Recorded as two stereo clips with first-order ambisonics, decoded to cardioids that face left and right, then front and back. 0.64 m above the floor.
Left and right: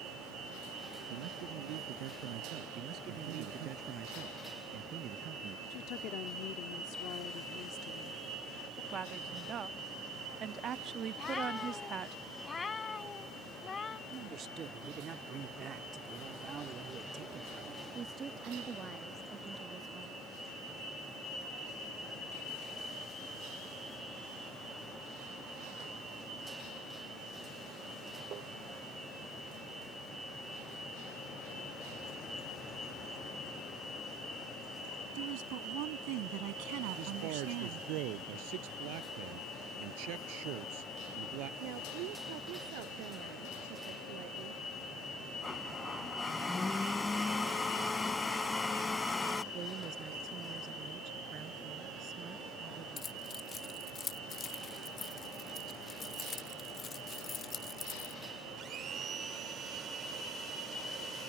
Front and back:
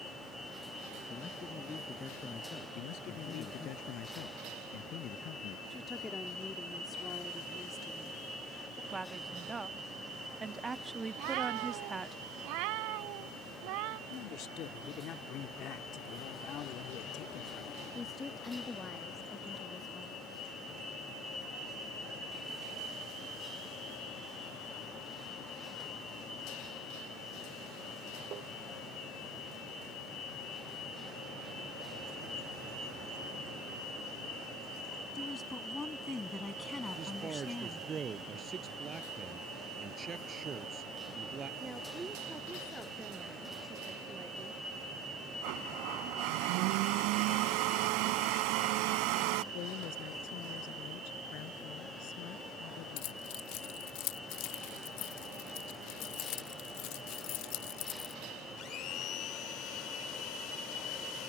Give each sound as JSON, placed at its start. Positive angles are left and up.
{"t": 1.1, "sound": "a man speaking", "azimuth_deg": -70}
{"t": 2.8, "sound": "a man speaking", "azimuth_deg": -40}
{"t": 5.7, "sound": "a woman speaking", "azimuth_deg": 80}
{"t": 8.9, "sound": "a woman speaking", "azimuth_deg": -120}
{"t": 11.2, "sound": "a cat meowing", "azimuth_deg": 165}
{"t": 14.1, "sound": "a man speaking", "azimuth_deg": -40}
{"t": 17.9, "sound": "a woman speaking", "azimuth_deg": -60}
{"t": 28.3, "sound": "tapping", "azimuth_deg": -135}
{"t": 35.1, "sound": "a woman speaking", "azimuth_deg": -80}
{"t": 37.0, "sound": "a man speaking", "azimuth_deg": -110}
{"t": 41.6, "sound": "a woman speaking", "azimuth_deg": -100}
{"t": 45.4, "sound": "a blender", "azimuth_deg": 170}
{"t": 49.5, "sound": "a woman speaking", "azimuth_deg": -35}
{"t": 53.0, "sound": "keys jangling", "azimuth_deg": 20}
{"t": 58.6, "sound": "a blender", "azimuth_deg": -30}